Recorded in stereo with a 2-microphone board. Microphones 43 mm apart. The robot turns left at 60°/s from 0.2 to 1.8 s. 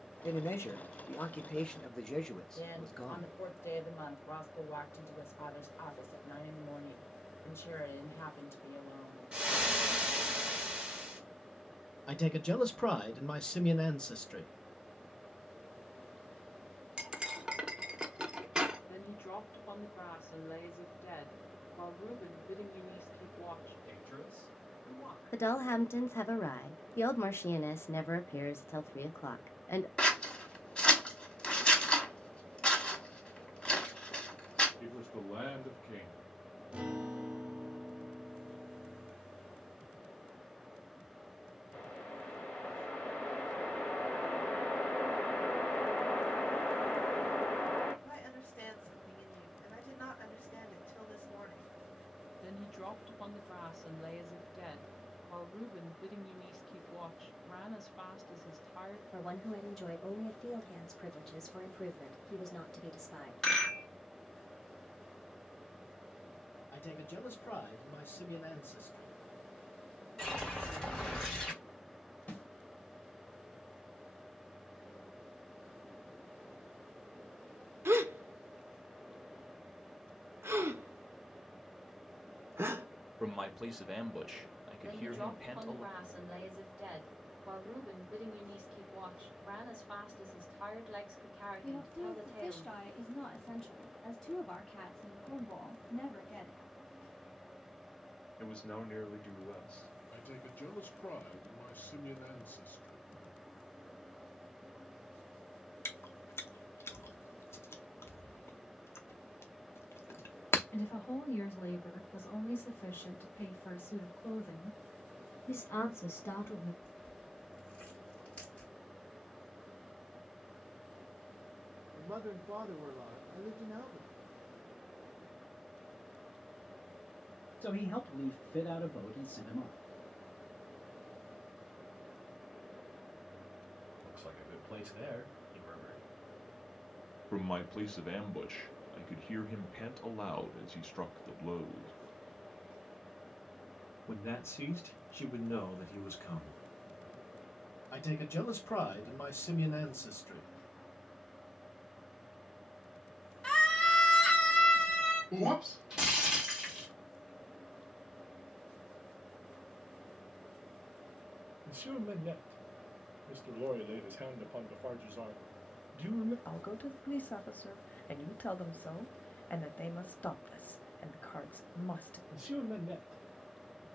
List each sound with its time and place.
0.2 s a man speaking: 105° left, 0.8 m; by 3.3 s 15° left, 0.8 m
2.5 s a woman speaking: 80° left, 1.2 m
9.3 s frying: 25° right (ahead or behind), 1.2 m
12.1 s a man speaking: 20° left (ahead or behind), 0.6 m
17.0 s cutlery clinking: 20° right (ahead or behind), 0.6 m
18.9 s a woman speaking: 65° left (ahead or behind), 1.1 m
23.9 s a man speaking: 45° left (ahead or behind), 2 m
25.3 s a woman speaking: 75° left (ahead or behind), 0.5 m
30.0 s scissors: 20° left (ahead or behind), 1.0 m
34.8 s a man speaking: 5° left (ahead or behind), 1.0 m
36.7 s a guitar: 25° right (ahead or behind), 0.5 m
41.7 s a whoosh: 30° left (ahead or behind), 1.8 m
48.0 s a woman speaking: 40° left (ahead or behind), 2 m
52.4 s a woman speaking: centre (ahead or behind), 0.9 m
59.1 s a woman speaking: 5° left (ahead or behind), 1.5 m
63.4 s a rattle: 10° left (ahead or behind), 1.9 m
66.7 s a man speaking: 55° left (ahead or behind), 1.3 m
70.2 s a whoosh: 10° left (ahead or behind), 2 m
72.3 s a snare drum: 40° left (ahead or behind), 1.7 m
77.8 s a gasp: 65° right (ahead or behind), 0.5 m
83.2 s a man speaking: 5° right (ahead or behind), 0.8 m
84.8 s a woman speaking: 20° right (ahead or behind), 1.8 m
91.6 s a woman speaking: 10° left (ahead or behind), 2.5 m
98.4 s a man speaking: 20° left (ahead or behind), 1.4 m
100.1 s a man speaking: 45° left (ahead or behind), 1.1 m
105.8 s chewing: 75° left (ahead or behind), 0.6 m
110.7 s a woman speaking: 60° left (ahead or behind), 1.8 m
115.5 s a woman speaking: 75° left (ahead or behind), 1.7 m
116.8 s tearing paper: 30° left (ahead or behind), 2.5 m
122.0 s a man speaking: 50° right (ahead or behind), 0.6 m
127.6 s a man speaking: 40° left (ahead or behind), 0.7 m
134.0 s a man speaking: 30° right (ahead or behind), 1.9 m
137.3 s a man speaking: 10° left (ahead or behind), 0.7 m
144.1 s a man speaking: 85° left, 1.4 m
147.9 s a man speaking: 80° left, 1.2 m
153.4 s a scream: 20° left (ahead or behind), 1.4 m
155.3 s breaking glass: 10° right (ahead or behind), 1.8 m
161.7 s a man speaking: 45° right (ahead or behind), 0.9 m
166.4 s a woman speaking: 40° left (ahead or behind), 0.7 m
172.3 s a man speaking: 15° right (ahead or behind), 0.9 m